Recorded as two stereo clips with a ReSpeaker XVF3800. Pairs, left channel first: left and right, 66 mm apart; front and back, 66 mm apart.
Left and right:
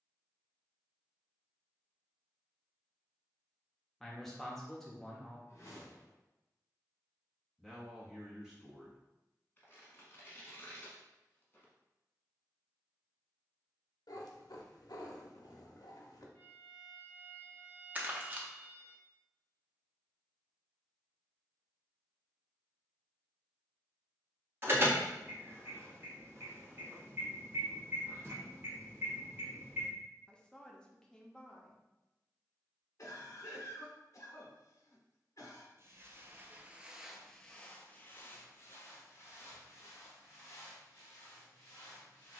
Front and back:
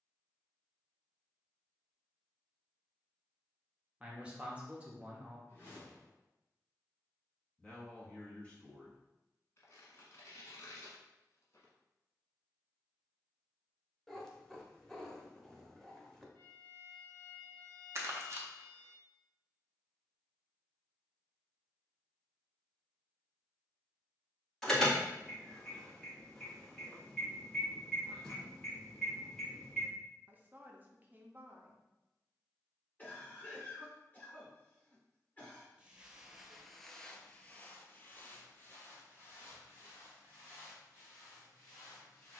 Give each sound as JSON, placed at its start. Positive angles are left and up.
{"t": 4.0, "sound": "a man speaking", "azimuth_deg": 165, "distance_m": 0.9}
{"t": 5.5, "sound": "a whoosh", "azimuth_deg": 45, "distance_m": 1.3}
{"t": 7.6, "sound": "a man speaking", "azimuth_deg": -15, "distance_m": 1.1}
{"t": 9.6, "sound": "tearing paper", "azimuth_deg": 35, "distance_m": 1.2}
{"t": 14.1, "sound": "a cat meowing", "azimuth_deg": 80, "distance_m": 0.8}
{"t": 16.4, "sound": "a violin", "azimuth_deg": 85, "distance_m": 1.1}
{"t": 17.9, "sound": "crumpling", "azimuth_deg": -150, "distance_m": 0.8}
{"t": 24.6, "sound": "an alarm", "azimuth_deg": -80, "distance_m": 1.5}
{"t": 30.3, "sound": "a woman speaking", "azimuth_deg": 155, "distance_m": 0.7}
{"t": 33.0, "sound": "a cough", "azimuth_deg": 60, "distance_m": 1.7}
{"t": 35.8, "sound": "footsteps", "azimuth_deg": -115, "distance_m": 1.0}